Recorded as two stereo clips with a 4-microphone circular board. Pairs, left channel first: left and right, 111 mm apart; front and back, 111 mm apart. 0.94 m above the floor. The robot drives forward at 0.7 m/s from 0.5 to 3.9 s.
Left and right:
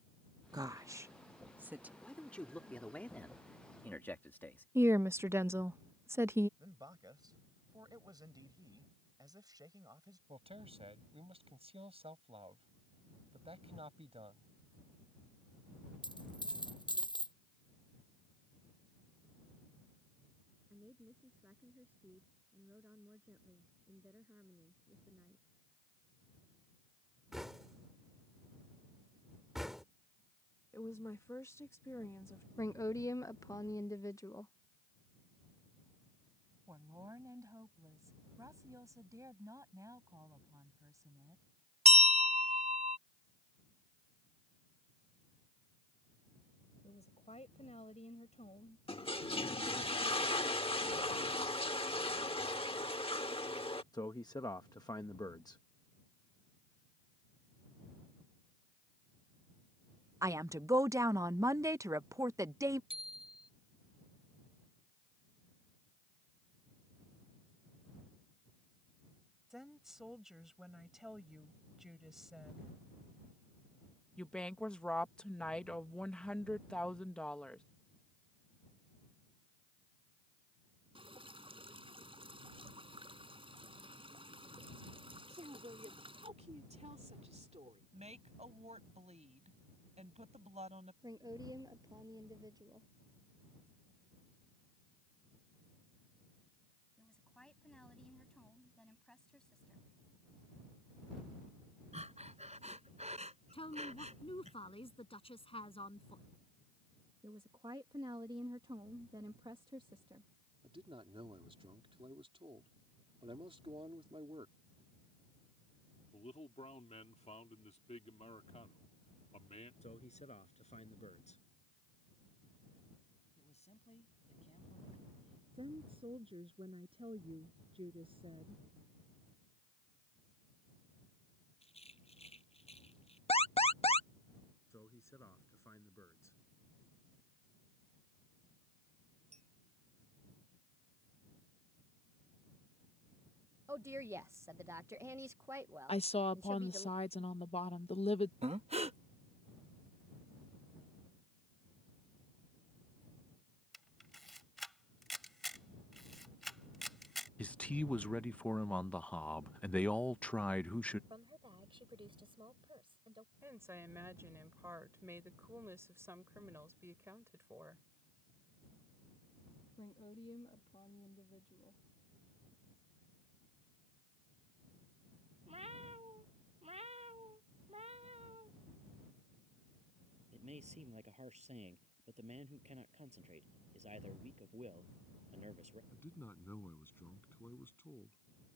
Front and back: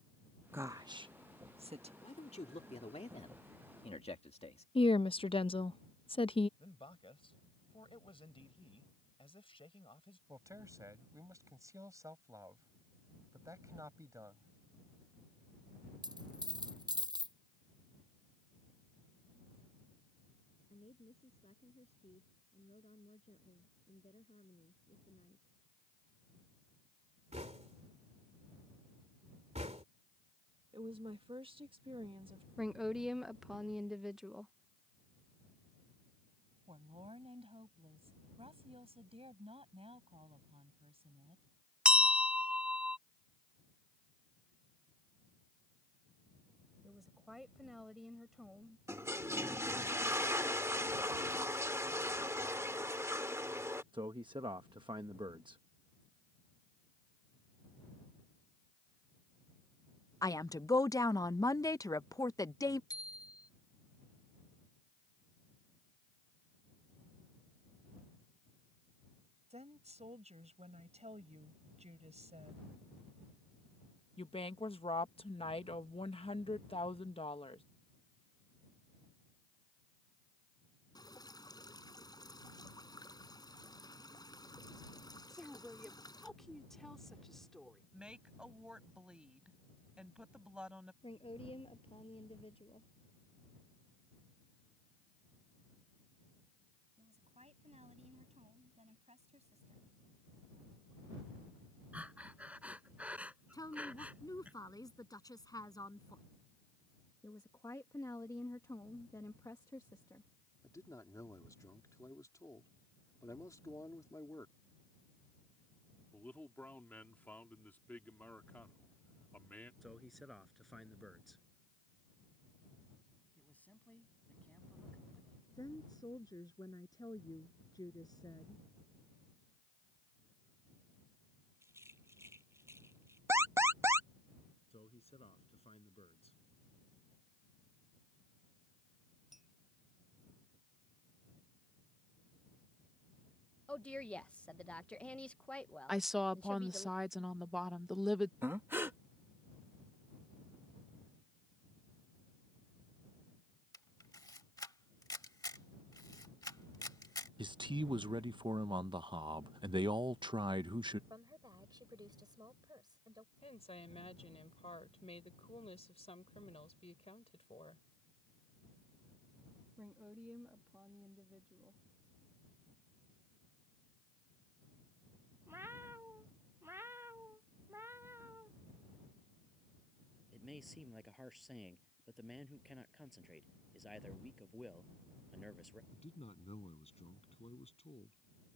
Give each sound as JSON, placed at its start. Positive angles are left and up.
{"t": 0.5, "sound": "a woman speaking", "azimuth_deg": -120}
{"t": 2.0, "sound": "a man speaking", "azimuth_deg": 10}
{"t": 4.8, "sound": "a woman speaking", "azimuth_deg": -25}
{"t": 6.6, "sound": "a man speaking", "azimuth_deg": -35}
{"t": 10.3, "sound": "a man speaking", "azimuth_deg": -120}
{"t": 16.0, "sound": "a dropped coin", "azimuth_deg": 130}
{"t": 20.7, "sound": "a woman speaking", "azimuth_deg": -15}
{"t": 27.3, "sound": "knocking", "azimuth_deg": 180}
{"t": 30.7, "sound": "a woman speaking", "azimuth_deg": 155}
{"t": 32.6, "sound": "a woman speaking", "azimuth_deg": 100}
{"t": 36.7, "sound": "a woman speaking", "azimuth_deg": -150}
{"t": 41.9, "sound": "a bell", "azimuth_deg": -100}
{"t": 46.8, "sound": "a woman speaking", "azimuth_deg": 90}
{"t": 48.9, "sound": "a toilet flushing", "azimuth_deg": 115}
{"t": 53.9, "sound": "a man speaking", "azimuth_deg": 140}
{"t": 60.2, "sound": "a woman speaking", "azimuth_deg": -45}
{"t": 62.9, "sound": "a bicycle bell", "azimuth_deg": -55}
{"t": 69.5, "sound": "a woman speaking", "azimuth_deg": -175}
{"t": 74.2, "sound": "a woman speaking", "azimuth_deg": 10}
{"t": 81.0, "sound": "dripping", "azimuth_deg": -55}
{"t": 85.3, "sound": "a woman speaking", "azimuth_deg": -85}
{"t": 87.9, "sound": "a woman speaking", "azimuth_deg": -100}
{"t": 91.0, "sound": "a woman speaking", "azimuth_deg": -35}
{"t": 97.0, "sound": "a woman speaking", "azimuth_deg": 175}
{"t": 101.9, "sound": "breathing", "azimuth_deg": -100}
{"t": 103.5, "sound": "a woman speaking", "azimuth_deg": 55}
{"t": 107.2, "sound": "a woman speaking", "azimuth_deg": -55}
{"t": 110.6, "sound": "a man speaking", "azimuth_deg": -60}
{"t": 116.1, "sound": "a man speaking", "azimuth_deg": 75}
{"t": 119.8, "sound": "a man speaking", "azimuth_deg": 90}
{"t": 123.4, "sound": "a man speaking", "azimuth_deg": 75}
{"t": 125.5, "sound": "a woman speaking", "azimuth_deg": -55}
{"t": 131.6, "sound": "a rattle", "azimuth_deg": 115}
{"t": 133.3, "sound": "an alarm", "azimuth_deg": 115}
{"t": 134.7, "sound": "a man speaking", "azimuth_deg": 25}
{"t": 139.3, "sound": "a clink", "azimuth_deg": -90}
{"t": 143.7, "sound": "a woman speaking", "azimuth_deg": -70}
{"t": 145.9, "sound": "a woman speaking", "azimuth_deg": 95}
{"t": 148.4, "sound": "breathing", "azimuth_deg": -110}
{"t": 153.7, "sound": "a camera shutter", "azimuth_deg": 5}
{"t": 157.4, "sound": "a man speaking", "azimuth_deg": 165}
{"t": 161.1, "sound": "a woman speaking", "azimuth_deg": -130}
{"t": 163.4, "sound": "a woman speaking", "azimuth_deg": -25}
{"t": 169.8, "sound": "a woman speaking", "azimuth_deg": 105}
{"t": 175.5, "sound": "a cat meowing", "azimuth_deg": -110}
{"t": 180.3, "sound": "a man speaking", "azimuth_deg": -90}
{"t": 185.9, "sound": "a man speaking", "azimuth_deg": 20}